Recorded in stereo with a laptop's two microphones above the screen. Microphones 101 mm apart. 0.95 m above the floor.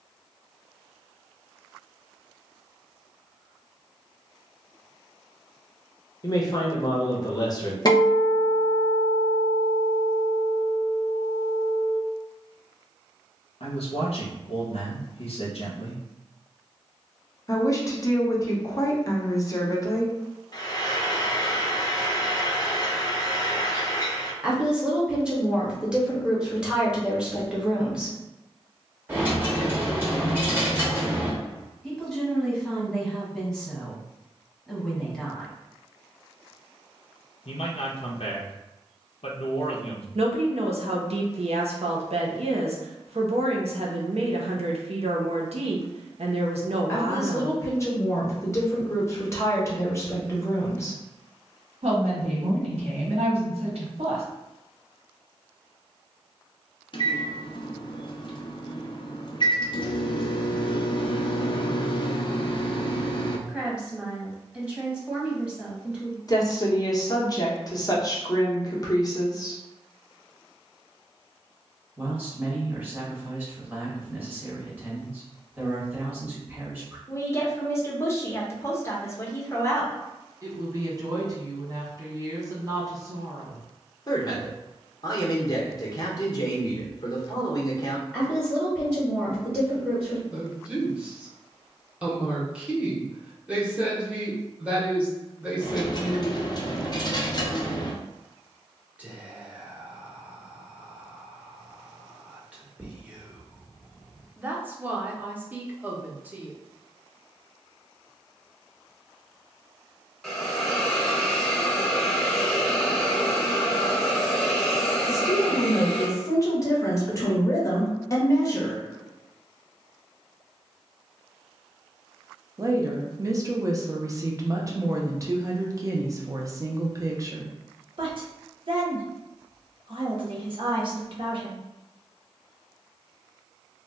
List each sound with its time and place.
6.2 s a man speaking: 35° left (ahead or behind), 0.6 m
7.8 s a guitar: 40° left (ahead or behind), 0.8 m
13.6 s a man speaking: 65° left (ahead or behind), 0.7 m
17.5 s a woman speaking: 30° left (ahead or behind), 0.7 m
20.5 s frying: 35° left (ahead or behind), 0.6 m
24.4 s a woman speaking: 10° right (ahead or behind), 0.8 m
29.1 s a dropped coin: 20° right (ahead or behind), 1.0 m
31.8 s a woman speaking: centre (ahead or behind), 1.0 m
37.5 s a man speaking: 60° left (ahead or behind), 0.5 m
40.1 s a woman speaking: 70° right (ahead or behind), 0.7 m
46.9 s a woman speaking: 25° left (ahead or behind), 1.1 m
51.8 s a woman speaking: 70° right (ahead or behind), 1.3 m
56.9 s a microwave: 50° left (ahead or behind), 0.5 m
63.5 s a woman speaking: 10° right (ahead or behind), 1.5 m
66.3 s a woman speaking: 35° left (ahead or behind), 0.9 m
72.0 s a man speaking: 20° right (ahead or behind), 1.6 m
77.1 s a woman speaking: 25° left (ahead or behind), 0.9 m
80.4 s a woman speaking: 35° right (ahead or behind), 1.0 m
84.1 s a man speaking: 35° left (ahead or behind), 1.0 m
88.1 s a woman speaking: 5° left (ahead or behind), 0.8 m
90.3 s a woman speaking: 10° right (ahead or behind), 0.9 m
95.6 s a dropped coin: 40° left (ahead or behind), 0.6 m
99.0 s whispering: 15° right (ahead or behind), 1.2 m
104.4 s a woman speaking: 15° right (ahead or behind), 0.5 m
110.2 s a hiss: 5° left (ahead or behind), 1.1 m
115.1 s a woman speaking: 30° left (ahead or behind), 0.8 m
122.6 s a woman speaking: 30° right (ahead or behind), 0.5 m
128.0 s a woman speaking: 50° right (ahead or behind), 0.9 m